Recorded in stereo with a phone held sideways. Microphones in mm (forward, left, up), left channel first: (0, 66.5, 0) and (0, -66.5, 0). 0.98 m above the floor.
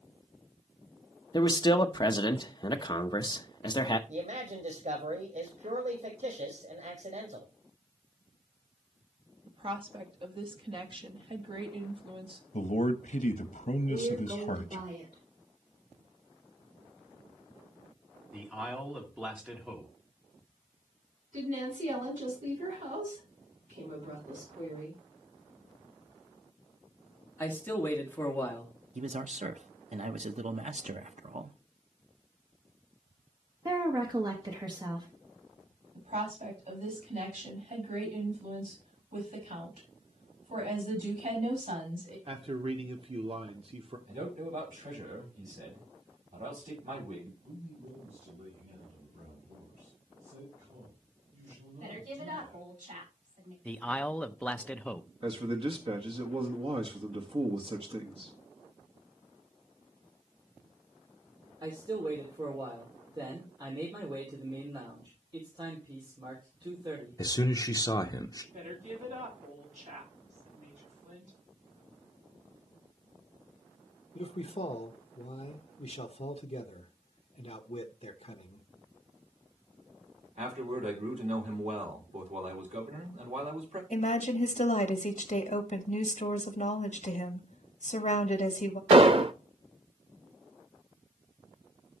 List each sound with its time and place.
1.3 s a man speaking: 35° left (ahead or behind), 1.0 m
4.1 s a man speaking: 65° right (ahead or behind), 5 m
9.5 s a woman speaking: 40° right (ahead or behind), 1.6 m
12.5 s a man speaking: 70° left (ahead or behind), 1.1 m
13.9 s a woman speaking: 80° right, 3.5 m
18.3 s a man speaking: 5° right (ahead or behind), 2.5 m
21.3 s a woman speaking: 85° right, 8 m
27.4 s a man speaking: 15° left (ahead or behind), 2.5 m
28.9 s a man speaking: 60° right (ahead or behind), 0.6 m
33.6 s a woman speaking: 35° right (ahead or behind), 1.5 m
36.0 s a woman speaking: 85° right, 6 m
42.3 s a man speaking: 45° right (ahead or behind), 0.7 m
44.1 s a man speaking: 75° right (ahead or behind), 6.5 m
47.4 s a man speaking: 85° right, 7.5 m
51.8 s a woman speaking: 80° right, 6.5 m
53.6 s a man speaking: 10° left (ahead or behind), 0.6 m
55.2 s a man speaking: 45° right (ahead or behind), 1.5 m
61.6 s a man speaking: 35° right (ahead or behind), 2.5 m
67.2 s a man speaking: 30° left (ahead or behind), 0.7 m
68.5 s a woman speaking: 65° right (ahead or behind), 6.5 m
74.2 s a man speaking: 55° left (ahead or behind), 0.9 m
80.4 s a man speaking: 60° right (ahead or behind), 3 m
83.9 s a woman speaking: 65° left (ahead or behind), 1.7 m
88.9 s an explosion: 45° right (ahead or behind), 0.6 m